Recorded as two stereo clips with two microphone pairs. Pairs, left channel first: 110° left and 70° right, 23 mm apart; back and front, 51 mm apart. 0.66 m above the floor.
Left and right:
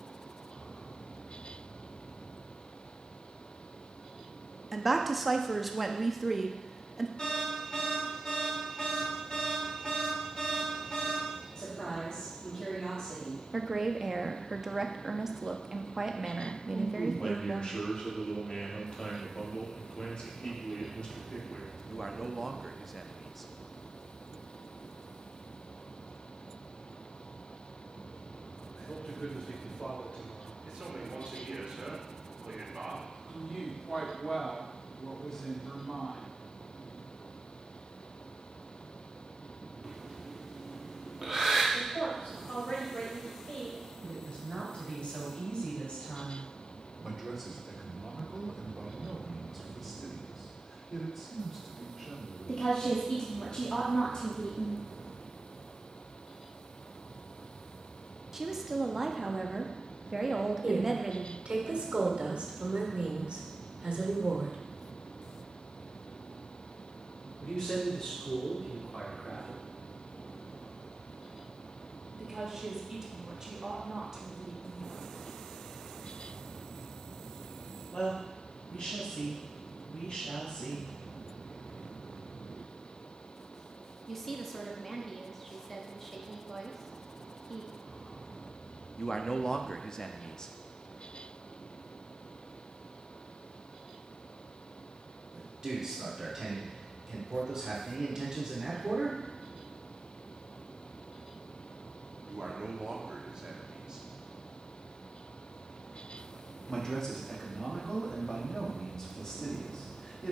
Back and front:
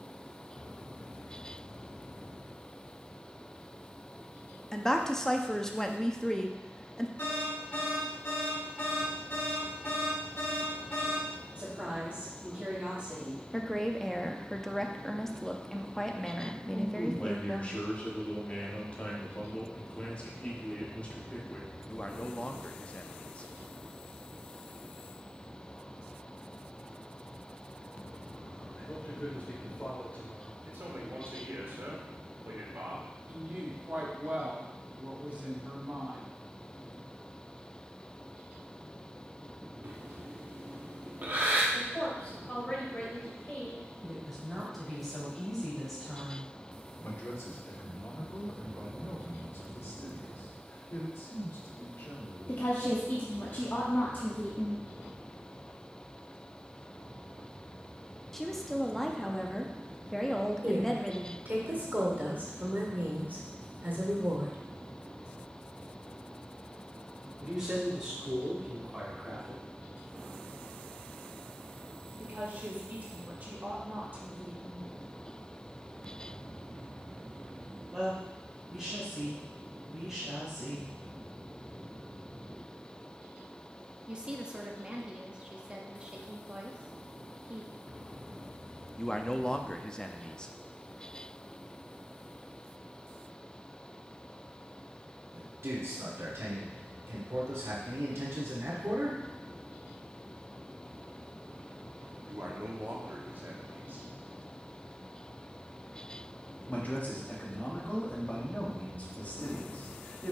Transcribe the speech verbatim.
And back to ciphers went we three, and surprise and curiosity. Her grave air, her direct, earnest look and quiet manner made it very favorable. My dear sir, said the little man, untying the bundle and glancing eagerly at Mister Pickwick. You are no longer his enemies. I hope to goodness we can follow it tomorrow. It's only once a year, sir. Pleaded Bob. He knew quite well what was in her mind. The corpse already ready to pay. It was not to be so easy this time. My dress is economical and by no means fastidious, yet it seems to be general. Because she has eaten what she ought not to have eaten. She was still alive, however, very old and bedridden. Take this gold dust from my wings as a reward. Will you send her to school? He inquired craftily. Because she has eaten what she ought not to have eaten. Well, we shall see. We shall see. You see the sort of man he is, she said in a shaking voice. He... You are no longer his enemies. The deuce, thought D'Artagnan. Can Porthos have any intentions in that quarter? You are no longer his enemies. My dress is economical and by no means fastidious.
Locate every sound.
4.7 s a woman speaking: 135° right, 0.5 m
7.2 s an alarm: 150° left, 2.5 m
11.6 s a woman speaking: 55° left, 3 m
13.5 s a woman speaking: 110° right, 0.6 m
16.7 s a man speaking: 125° left, 1.6 m
21.9 s a man speaking: 160° right, 0.5 m
28.8 s a man speaking: 120° left, 2 m
30.6 s a man speaking: 35° right, 1.6 m
33.3 s a woman speaking: 50° left, 1.4 m
39.8 s breathing: 5° left, 1.5 m
41.7 s a woman speaking: 110° left, 2.5 m
44.0 s a woman speaking: 90° left, 3.5 m
47.0 s a man speaking: 165° right, 1.3 m
52.5 s a woman speaking: 145° left, 0.9 m
58.3 s a woman speaking: 110° right, 0.7 m
60.6 s a woman speaking: 50° right, 1.7 m
67.4 s a man speaking: 70° left, 1.4 m
72.2 s a woman speaking: 25° right, 1.4 m
77.9 s a woman speaking: 75° left, 2.5 m
84.1 s a woman speaking: 35° left, 0.9 m
89.0 s a man speaking: 125° left, 0.5 m
95.3 s a man speaking: 10° right, 1.3 m
102.2 s a man speaking: 30° right, 1.2 m
106.7 s a man speaking: 150° left, 1.3 m